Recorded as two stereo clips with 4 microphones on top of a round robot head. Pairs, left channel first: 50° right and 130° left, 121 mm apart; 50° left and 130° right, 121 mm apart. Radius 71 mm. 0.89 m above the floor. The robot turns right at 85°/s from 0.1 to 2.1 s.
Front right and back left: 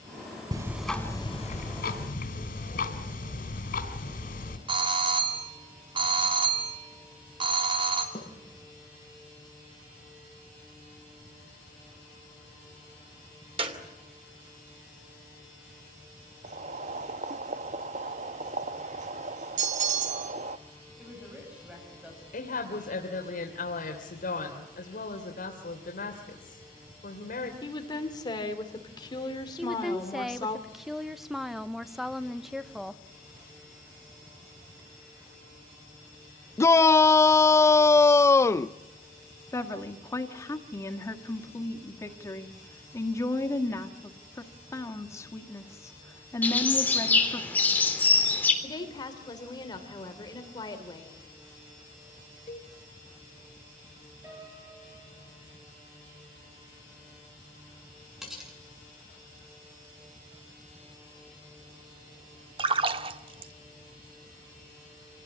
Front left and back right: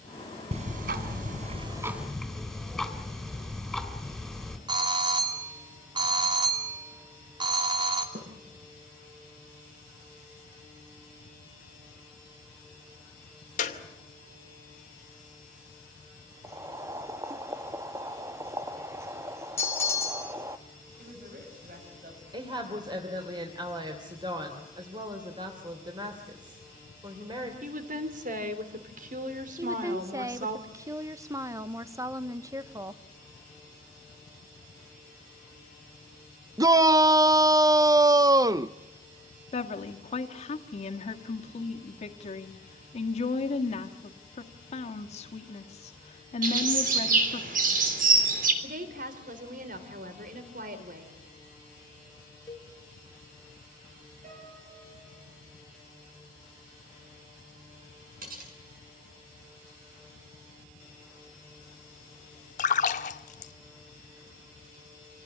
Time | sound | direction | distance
0.5 | ticking | 175° right | 3 m
4.7 | a doorbell | straight behind | 3 m
8.2 | a snare drum | 110° right | 7.5 m
13.6 | a clap | 80° left | 2.5 m
16.4 | boiling | 165° left | 0.8 m
19.6 | a bell | 120° left | 2 m
21.0 | a woman speaking | 150° right | 7 m
22.3 | a woman speaking | 70° right | 3 m
27.6 | a woman speaking | 110° right | 3 m
29.6 | a woman speaking | 145° right | 0.9 m
36.6 | a shout | 100° right | 0.5 m
39.5 | a woman speaking | 15° left | 1.7 m
46.4 | a bird | 130° right | 3.5 m
48.6 | a woman speaking | 110° right | 3 m
52.5 | a cowbell | 10° right | 2 m
54.2 | a piano | 160° right | 9.5 m
58.2 | cutlery clinking | 145° right | 6 m
62.6 | a splash | 80° left | 0.7 m